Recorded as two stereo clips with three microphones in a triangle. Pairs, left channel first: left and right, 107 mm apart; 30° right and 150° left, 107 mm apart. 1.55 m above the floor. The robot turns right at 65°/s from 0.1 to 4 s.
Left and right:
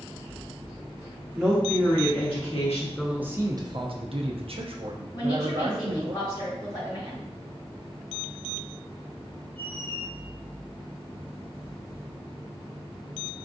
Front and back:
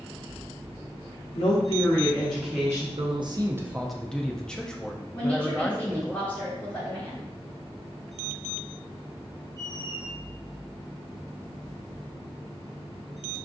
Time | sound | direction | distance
1.4 | a woman speaking | 5° right | 0.8 m
3.0 | a man speaking | straight behind | 0.5 m
5.1 | a woman speaking | 45° left | 1.6 m
9.6 | a squeak | 20° left | 0.7 m